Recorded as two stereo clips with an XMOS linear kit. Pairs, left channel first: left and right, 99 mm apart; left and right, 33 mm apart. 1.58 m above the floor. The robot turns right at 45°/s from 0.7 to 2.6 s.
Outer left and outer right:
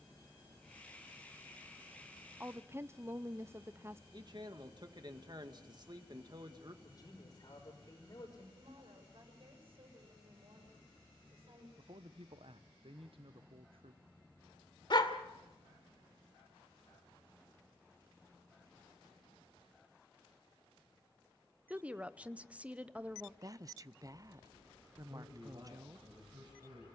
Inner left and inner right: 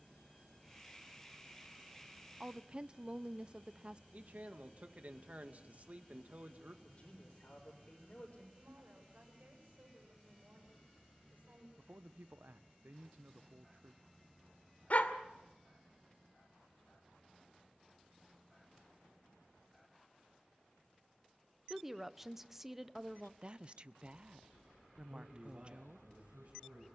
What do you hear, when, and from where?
2.4 s a woman speaking: 15° right (ahead or behind), 0.6 m; by 4.0 s 25° right (ahead or behind), 0.6 m
4.1 s a man speaking: 45° right (ahead or behind), 1.9 m
6.8 s a man speaking: 50° left (ahead or behind), 4.5 m
8.6 s a woman speaking: 70° right (ahead or behind), 6.5 m
11.8 s a man speaking: 65° right (ahead or behind), 1.0 m
14.9 s a dog barking: 55° left (ahead or behind), 1.8 m
21.7 s a woman speaking: 15° right (ahead or behind), 0.7 m
23.4 s a woman speaking: 35° right (ahead or behind), 0.5 m
25.1 s a man speaking: 50° right (ahead or behind), 9.5 m